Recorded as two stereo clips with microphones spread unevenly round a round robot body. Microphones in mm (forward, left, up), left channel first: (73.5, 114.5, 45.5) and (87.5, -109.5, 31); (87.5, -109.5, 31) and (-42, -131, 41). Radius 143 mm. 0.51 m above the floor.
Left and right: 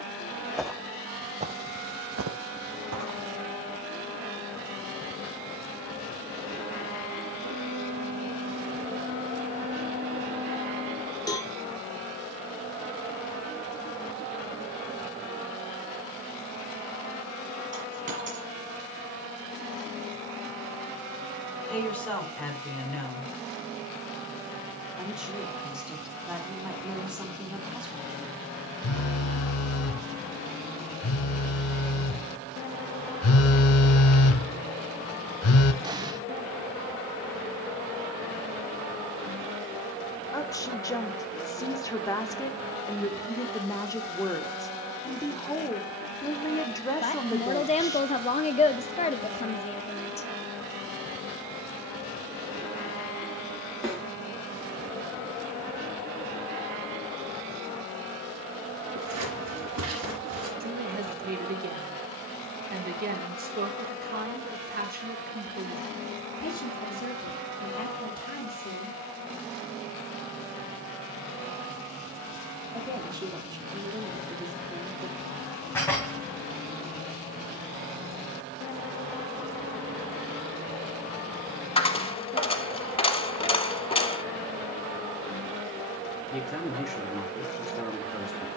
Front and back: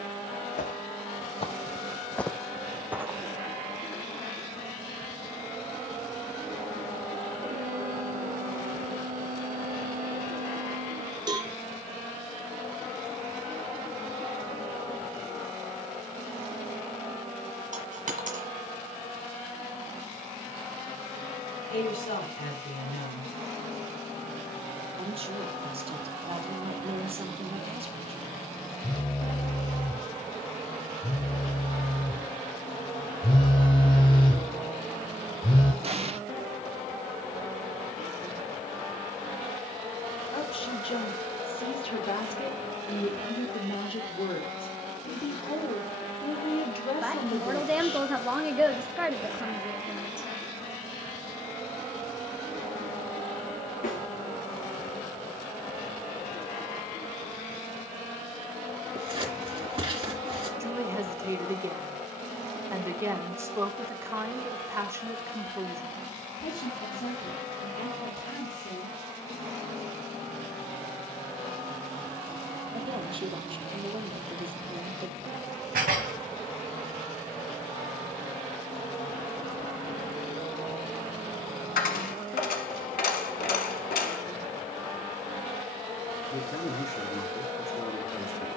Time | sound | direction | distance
0.6 | footsteps | 5° left | 1.1 m
7.4 | a violin | 155° right | 4 m
11.3 | a cowbell | 160° left | 1.1 m
17.7 | a dropped coin | 150° right | 1.5 m
21.7 | a woman speaking | 10° left | 5 m
25.0 | a woman speaking | 165° right | 1.5 m
28.8 | a phone buzzing | 80° left | 0.7 m
35.8 | an explosion | 150° right | 0.9 m
40.3 | a woman speaking | 20° left | 1.4 m
47.0 | a woman speaking | 105° left | 0.7 m
53.8 | a snare drum | 5° left | 7 m
59.0 | scissors | 125° right | 3 m
60.6 | a woman speaking | 105° right | 1.5 m
66.4 | a woman speaking | 45° left | 4 m
72.7 | a woman speaking | 145° right | 1.2 m
75.7 | dishes clattering | 175° left | 2.5 m
81.8 | a dropped coin | 30° left | 1.1 m
86.3 | a man speaking | 5° right | 1.2 m